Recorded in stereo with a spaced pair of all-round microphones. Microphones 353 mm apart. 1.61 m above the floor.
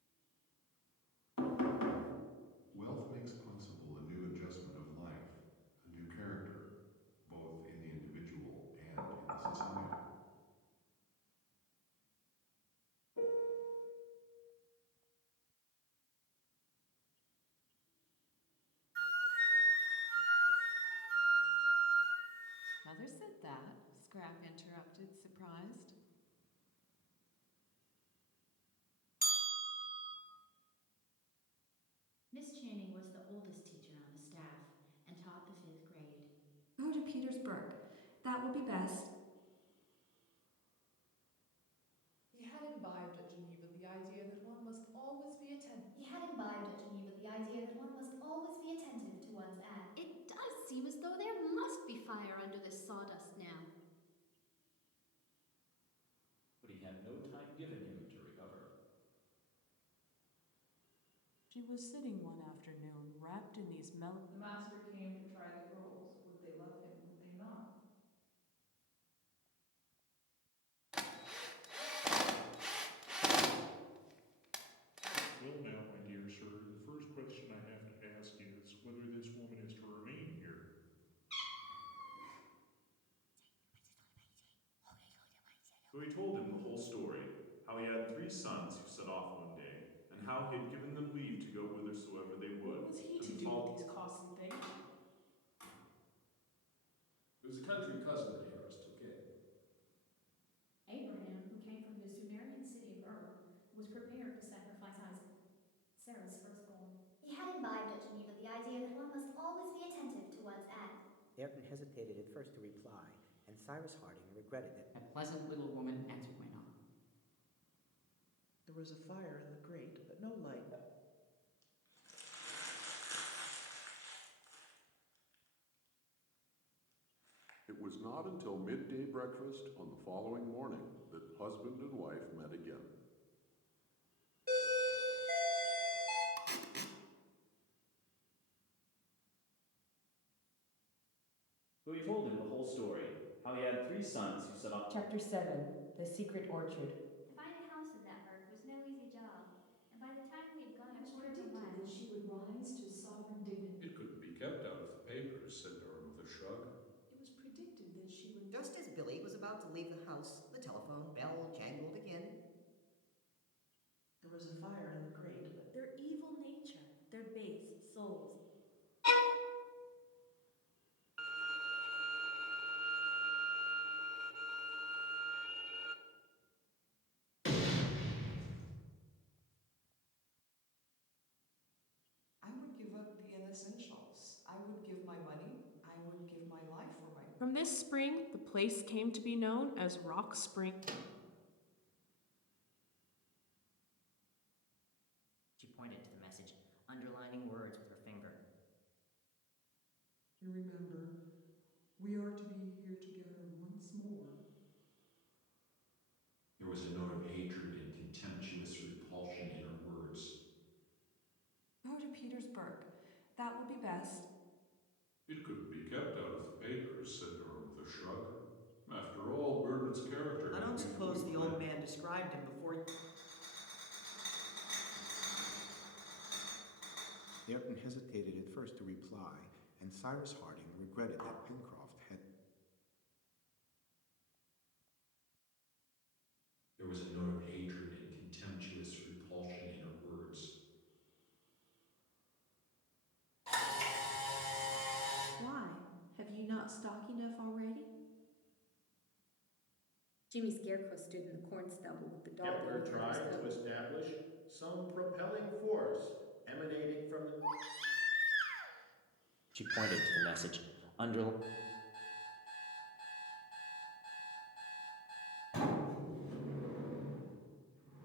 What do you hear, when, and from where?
1.4 s knocking: 70° left (ahead or behind), 1.8 m
2.7 s a man speaking: 70° left (ahead or behind), 2 m
9.0 s knocking: 45° right (ahead or behind), 1.1 m
13.2 s a piano: 55° left (ahead or behind), 1.4 m
18.9 s a flute: 25° right (ahead or behind), 2.5 m
22.8 s a woman speaking: 75° left (ahead or behind), 0.8 m
29.2 s a bell: 25° left (ahead or behind), 1.4 m
32.3 s a woman speaking: 20° left (ahead or behind), 2.5 m
36.8 s a woman speaking: 55° right (ahead or behind), 1.3 m
42.3 s a woman speaking: 25° left (ahead or behind), 1.7 m
46.0 s a woman speaking: 15° right (ahead or behind), 3.5 m
50.0 s a woman speaking: 50° left (ahead or behind), 0.9 m
56.6 s a man speaking: 15° left (ahead or behind), 3 m
61.5 s a woman speaking: 85° left, 0.7 m
64.3 s a woman speaking: 45° left (ahead or behind), 4 m
70.9 s a drill: centre (ahead or behind), 0.8 m
75.4 s a man speaking: 25° left (ahead or behind), 1.5 m
81.3 s a cat meowing: 20° left (ahead or behind), 2.5 m
83.4 s whispering: 65° right (ahead or behind), 0.5 m
85.9 s a man speaking: 50° left (ahead or behind), 1.7 m
92.6 s a woman speaking: 75° left (ahead or behind), 1.5 m
94.5 s a cupboard door: 55° left (ahead or behind), 2 m
97.4 s a man speaking: 85° left, 2.5 m
100.9 s a woman speaking: 15° left (ahead or behind), 3 m
107.2 s a woman speaking: 40° left (ahead or behind), 3.5 m
111.4 s a man speaking: 5° right (ahead or behind), 0.6 m
114.9 s a man speaking: 65° left (ahead or behind), 1.0 m
118.7 s a woman speaking: 30° left (ahead or behind), 0.9 m
120.7 s crumpling: 10° left (ahead or behind), 1.5 m
127.7 s a man speaking: 5° right (ahead or behind), 0.9 m
134.5 s a doorbell: 25° right (ahead or behind), 2 m
136.4 s tape being pulled: 30° right (ahead or behind), 0.7 m
141.9 s a man speaking: 20° left (ahead or behind), 1.1 m
144.9 s a woman speaking: 15° left (ahead or behind), 1.6 m
147.3 s a woman speaking: 85° left, 2.0 m
150.9 s a woman speaking: 65° left (ahead or behind), 3 m
153.8 s a man speaking: 30° left (ahead or behind), 1.9 m
157.1 s a woman speaking: 40° left (ahead or behind), 1.8 m
158.5 s a man speaking: 45° right (ahead or behind), 1.0 m
164.2 s a woman speaking: 80° left, 3 m
165.7 s a woman speaking: 35° left (ahead or behind), 1.1 m
169.0 s a violin: 50° left (ahead or behind), 0.6 m
171.2 s a violin: 45° right (ahead or behind), 0.7 m
177.4 s an explosion: 35° left (ahead or behind), 1.7 m
182.4 s a woman speaking: 85° left, 1.6 m
187.4 s a woman speaking: 55° left (ahead or behind), 0.5 m
190.8 s a microwave: 25° right (ahead or behind), 0.6 m
195.6 s a man speaking: 50° left (ahead or behind), 0.9 m
200.4 s a woman speaking: 30° right (ahead or behind), 2.5 m
206.6 s a man speaking: 70° left (ahead or behind), 3.5 m
211.8 s a woman speaking: 75° left (ahead or behind), 1.0 m
215.3 s a man speaking: 80° left, 3 m
220.5 s a man speaking: 45° left (ahead or behind), 1.0 m
222.9 s a rattle: 75° left (ahead or behind), 2.5 m
227.5 s a man speaking: 65° left (ahead or behind), 0.6 m
231.2 s a thud: 60° left (ahead or behind), 2.0 m
236.8 s a man speaking: 30° left (ahead or behind), 4 m
243.5 s a camera shutter: 15° left (ahead or behind), 3.5 m
245.4 s a woman speaking: 35° right (ahead or behind), 0.6 m
250.3 s a woman speaking: 30° left (ahead or behind), 0.8 m
252.4 s a man speaking: 30° right (ahead or behind), 2 m
257.4 s a baby crying: 35° right (ahead or behind), 0.6 m
259.6 s a man speaking: 15° right (ahead or behind), 0.6 m
261.4 s an alarm clock: 20° left (ahead or behind), 4.5 m
265.5 s a sliding door: 35° left (ahead or behind), 4.5 m